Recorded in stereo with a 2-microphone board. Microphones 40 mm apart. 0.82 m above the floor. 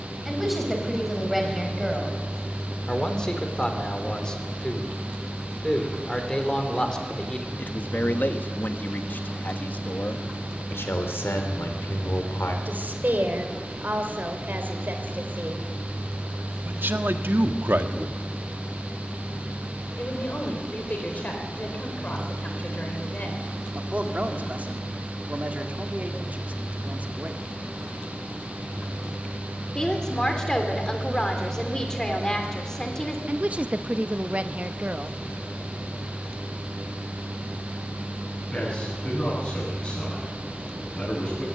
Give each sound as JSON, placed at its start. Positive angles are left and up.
{"t": 0.2, "sound": "a woman speaking", "side_deg": 0, "distance_m": 3.5}
{"t": 2.9, "sound": "a man speaking", "side_deg": 20, "distance_m": 3.0}
{"t": 7.6, "sound": "a man speaking", "side_deg": 50, "distance_m": 1.3}
{"t": 10.7, "sound": "a man speaking", "side_deg": 75, "distance_m": 3.5}
{"t": 12.7, "sound": "a woman speaking", "side_deg": -50, "distance_m": 3.0}
{"t": 16.6, "sound": "a man speaking", "side_deg": -55, "distance_m": 1.6}
{"t": 20.0, "sound": "a woman speaking", "side_deg": 40, "distance_m": 3.5}
{"t": 23.8, "sound": "a man speaking", "side_deg": -40, "distance_m": 2.0}
{"t": 29.8, "sound": "a woman speaking", "side_deg": 15, "distance_m": 3.0}
{"t": 33.3, "sound": "a woman speaking", "side_deg": -35, "distance_m": 0.6}
{"t": 38.5, "sound": "a man speaking", "side_deg": 25, "distance_m": 9.5}